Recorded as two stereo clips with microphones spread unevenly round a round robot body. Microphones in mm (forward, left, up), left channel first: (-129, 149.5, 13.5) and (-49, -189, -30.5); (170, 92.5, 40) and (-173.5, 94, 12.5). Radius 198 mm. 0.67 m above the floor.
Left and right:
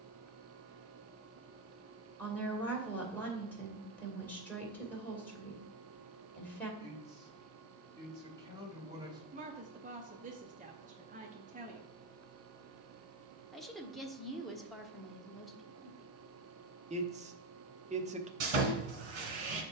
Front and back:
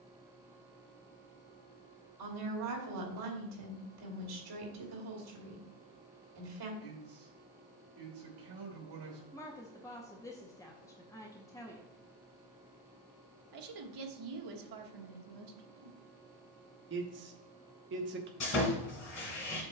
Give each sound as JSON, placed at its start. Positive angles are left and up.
{"t": 2.2, "sound": "a woman speaking", "azimuth_deg": -170, "distance_m": 2.5}
{"t": 6.8, "sound": "a man speaking", "azimuth_deg": -155, "distance_m": 2.5}
{"t": 9.3, "sound": "a woman speaking", "azimuth_deg": -80, "distance_m": 0.6}
{"t": 13.5, "sound": "a woman speaking", "azimuth_deg": -165, "distance_m": 1.2}
{"t": 16.9, "sound": "a man speaking", "azimuth_deg": -135, "distance_m": 0.7}
{"t": 18.4, "sound": "sawing", "azimuth_deg": -55, "distance_m": 1.7}